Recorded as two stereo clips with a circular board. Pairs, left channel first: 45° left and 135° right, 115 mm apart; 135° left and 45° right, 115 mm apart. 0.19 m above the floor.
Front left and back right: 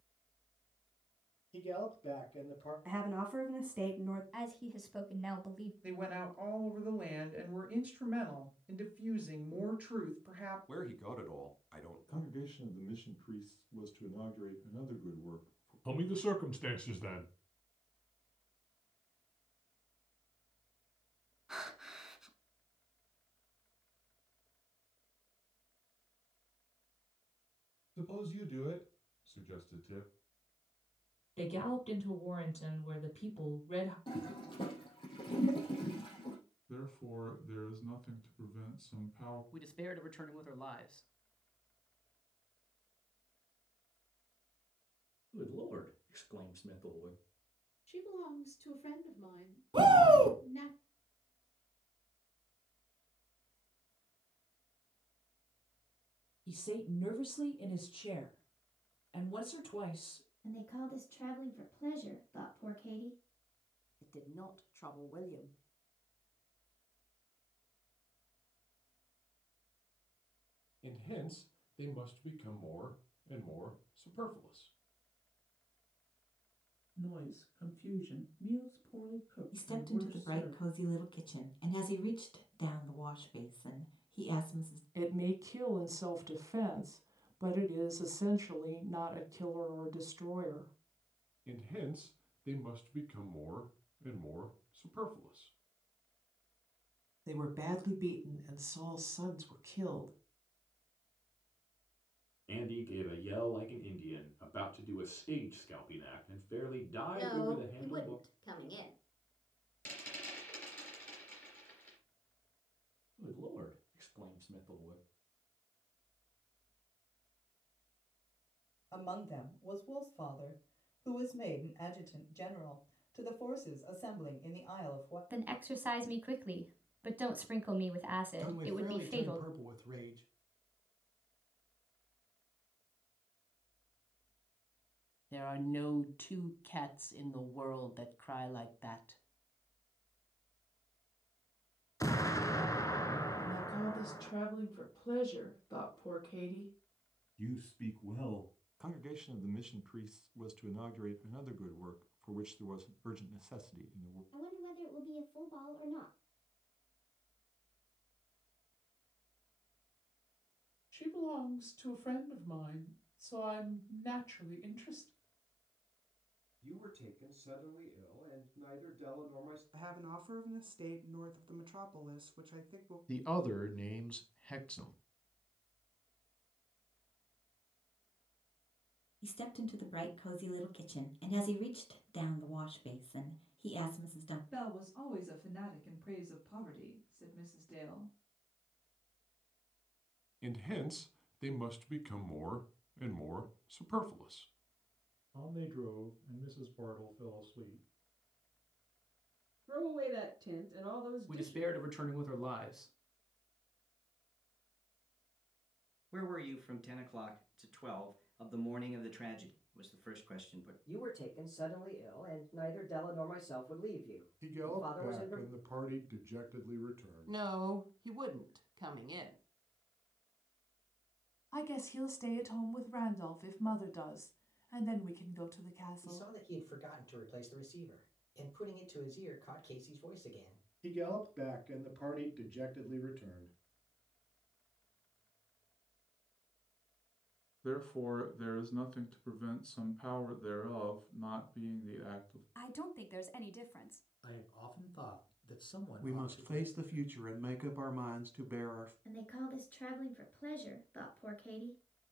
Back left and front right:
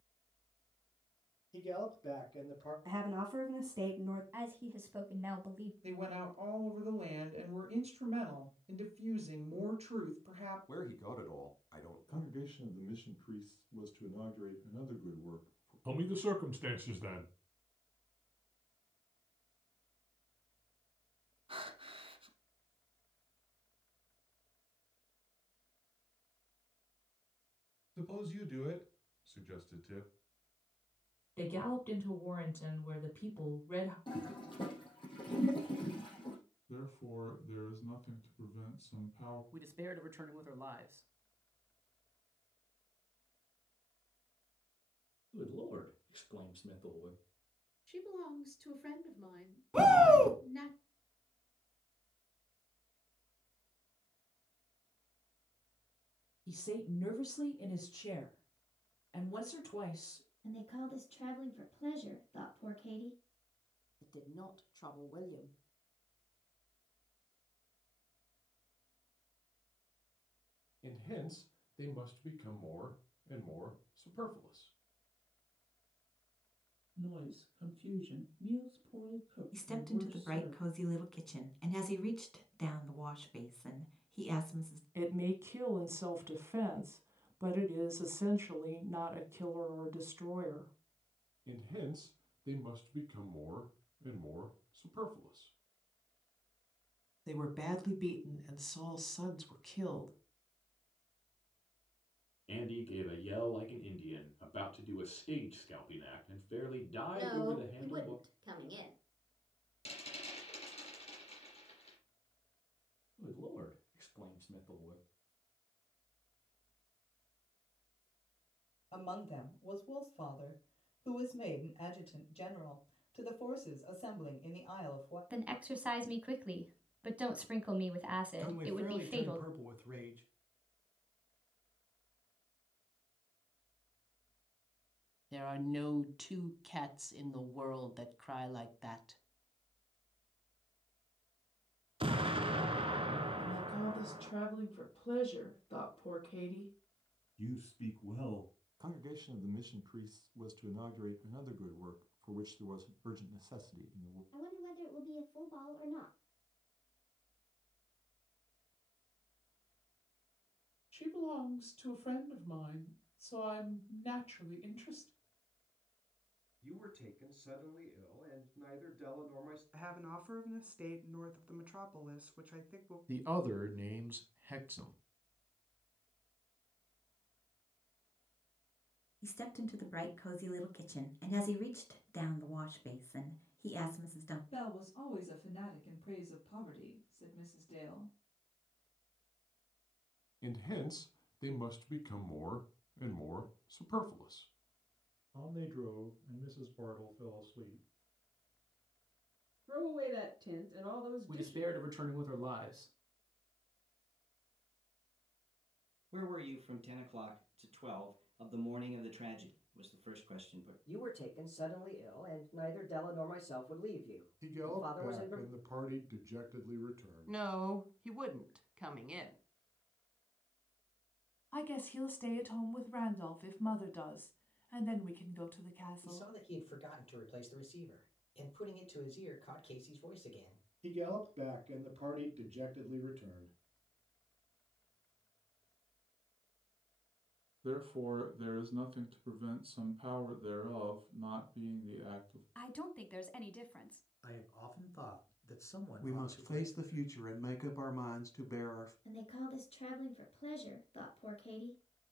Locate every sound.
1.5 s a man speaking: 80° left, 4.5 m
2.9 s a woman speaking: 65° right, 1.5 m
4.3 s a woman speaking: 40° right, 1.1 m
5.8 s a woman speaking: 55° right, 3 m
10.7 s a man speaking: 130° left, 1.4 m
12.1 s a man speaking: 90° left, 3.5 m
15.8 s a man speaking: 15° right, 1.1 m
21.5 s breathing: 50° right, 0.9 m
28.0 s a man speaking: 45° left, 3.5 m
31.4 s a woman speaking: 65° left, 5 m
34.1 s a toilet flushing: 90° left, 3.5 m
36.7 s a man speaking: 130° left, 3.5 m
39.5 s a man speaking: 20° right, 1.1 m
45.3 s a man speaking: 105° left, 3 m
47.9 s a woman speaking: 50° left, 3 m
49.7 s a shout: 125° right, 1.7 m
56.5 s a woman speaking: 80° left, 4 m
60.4 s a woman speaking: 115° left, 4.5 m
64.0 s a woman speaking: 105° left, 1.3 m
70.8 s a man speaking: 80° left, 3.5 m
77.0 s a woman speaking: 20° right, 2.5 m
79.5 s a woman speaking: 50° left, 2 m
85.0 s a woman speaking: 95° right, 1.3 m
91.5 s a man speaking: 65° right, 1.9 m
97.3 s a woman speaking: 140° right, 1.4 m
102.5 s a man speaking: 115° left, 5 m
107.1 s a woman speaking: straight ahead, 2 m
109.8 s a rattle: 115° left, 3.5 m
113.2 s a man speaking: 175° right, 1.8 m
118.9 s a woman speaking: 105° left, 5 m
125.3 s a woman speaking: 100° right, 1.2 m
128.4 s a man speaking: 110° right, 1.6 m
135.3 s a woman speaking: 40° left, 1.0 m
142.0 s an explosion: 15° right, 0.7 m
143.4 s a woman speaking: 100° left, 4 m
147.4 s a man speaking: 120° left, 4 m
148.8 s a man speaking: 55° right, 1.2 m
154.3 s a woman speaking: 85° left, 3.5 m
160.9 s a woman speaking: 105° left, 5 m
166.6 s a man speaking: 130° right, 3 m
169.7 s a woman speaking: 120° right, 1.5 m
173.1 s a man speaking: 15° right, 1.0 m
179.2 s a woman speaking: 70° left, 2.5 m
184.5 s a woman speaking: 125° left, 3 m
190.4 s a man speaking: 135° left, 1.2 m
195.3 s a man speaking: 90° right, 2.5 m
199.7 s a woman speaking: 90° right, 1.8 m
201.3 s a man speaking: 50° right, 1.5 m
206.1 s a man speaking: 50° right, 2 m
210.9 s a man speaking: 110° left, 4 m
214.4 s a man speaking: 85° right, 1.6 m
217.3 s a woman speaking: 120° right, 1.3 m
221.5 s a woman speaking: 80° left, 1.5 m
226.0 s a man speaking: 105° left, 5 m
230.8 s a man speaking: 50° right, 2.5 m
237.6 s a man speaking: 35° right, 2.0 m
242.6 s a woman speaking: 75° left, 1.2 m
244.2 s a man speaking: 75° left, 1.6 m
246.0 s a man speaking: 170° left, 1.5 m
249.1 s a woman speaking: 120° left, 3 m